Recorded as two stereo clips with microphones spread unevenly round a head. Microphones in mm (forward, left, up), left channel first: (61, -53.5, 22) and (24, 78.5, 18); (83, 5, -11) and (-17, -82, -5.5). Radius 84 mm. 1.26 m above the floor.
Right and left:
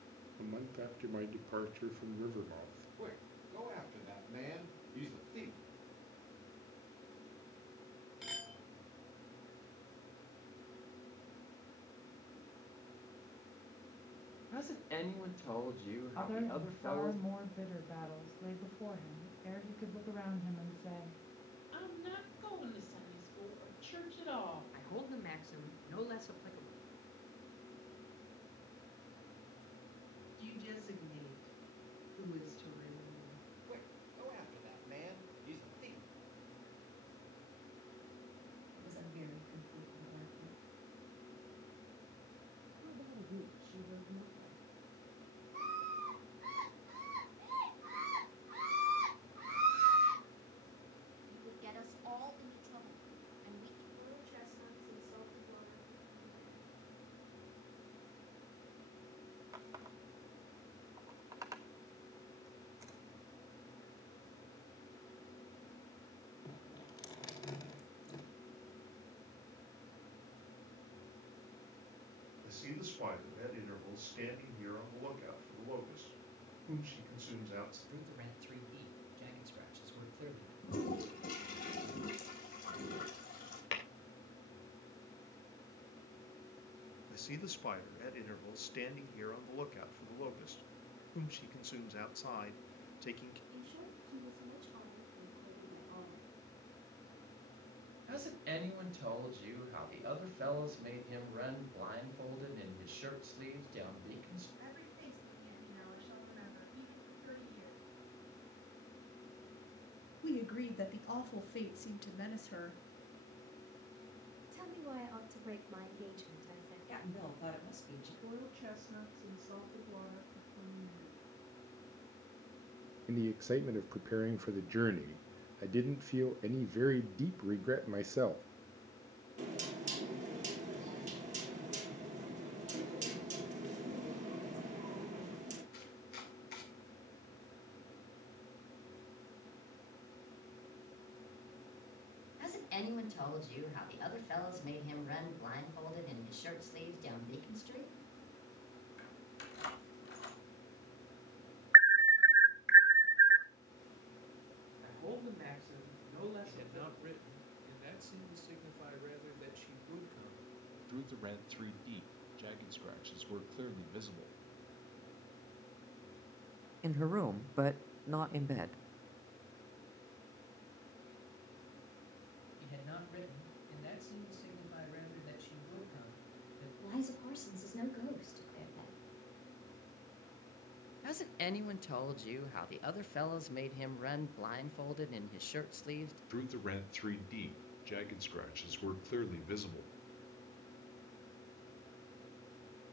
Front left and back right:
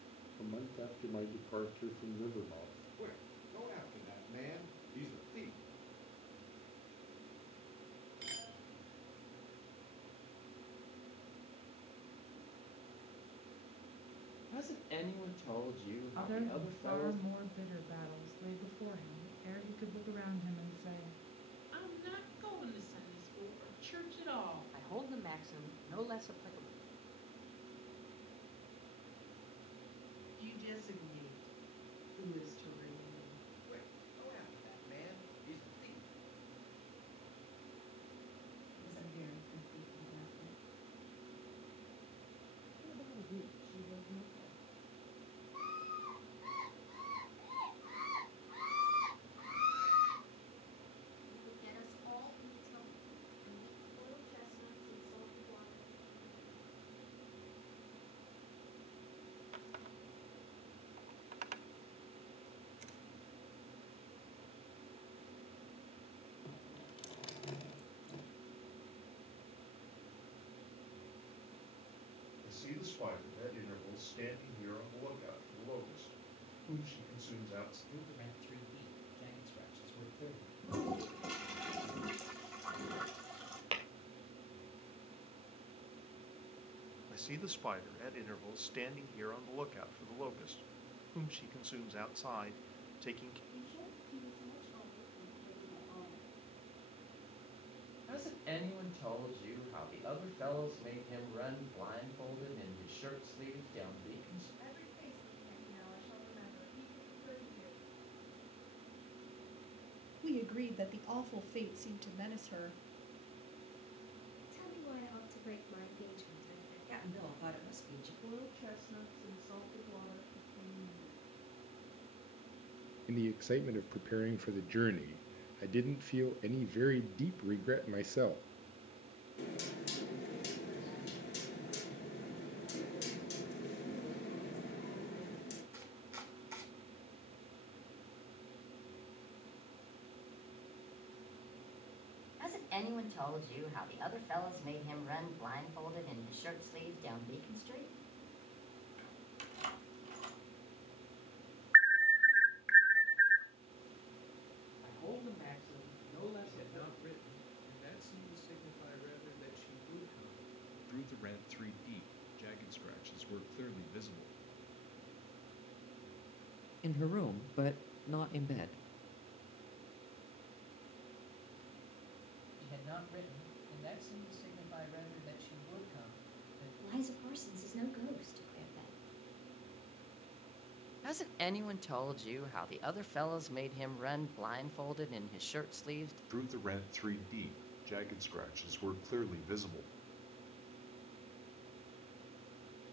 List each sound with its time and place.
0.4 s a man speaking: 105° left, 1.5 m
3.0 s a man speaking: 165° left, 3 m
8.2 s a clink: 165° right, 4 m
14.5 s a woman speaking: 5° right, 1.8 m
16.1 s a woman speaking: 160° right, 1.5 m
21.7 s a woman speaking: 130° right, 3 m
24.7 s a man speaking: 80° right, 2 m
30.4 s a woman speaking: 105° right, 7.5 m
33.7 s a man speaking: 75° left, 3 m
38.7 s a woman speaking: 90° left, 7 m
42.8 s a woman speaking: 140° left, 1.2 m
45.5 s a scream: 140° left, 5.5 m
51.3 s a woman speaking: 75° left, 2.5 m
54.0 s a woman speaking: 100° left, 8.5 m
59.5 s a running tap: straight behind, 0.5 m
66.5 s dripping: 15° right, 2.5 m
72.4 s a man speaking: 150° left, 5 m
77.9 s a man speaking: 95° left, 3 m
80.6 s a toilet flushing: 55° right, 5.5 m
83.7 s tapping: 95° right, 2.5 m
87.1 s a man speaking: 55° right, 1.2 m
93.5 s a woman speaking: 120° left, 9 m
98.1 s a woman speaking: 140° left, 3.5 m
104.6 s a woman speaking: 120° left, 9 m
110.2 s a woman speaking: 105° right, 2.0 m
114.5 s a woman speaking: 40° left, 2 m
116.9 s a woman speaking: 125° right, 4 m
118.2 s a woman speaking: 155° left, 1.8 m
123.1 s a man speaking: 175° left, 0.6 m
129.4 s knocking: 70° left, 3 m
135.7 s chopping: 70° right, 3 m
142.4 s a woman speaking: 65° right, 5 m
149.0 s keys jangling: 105° right, 2.5 m
151.7 s an alarm: 145° left, 0.5 m
154.8 s a man speaking: 105° left, 8 m
156.4 s a man speaking: 85° left, 2 m
160.9 s a man speaking: 50° left, 1.3 m
166.8 s a man speaking: 40° left, 0.8 m
172.6 s a man speaking: 80° right, 7 m
176.8 s a woman speaking: 120° right, 3.5 m
181.0 s a woman speaking: 50° right, 0.7 m
186.3 s a man speaking: 70° right, 1.6 m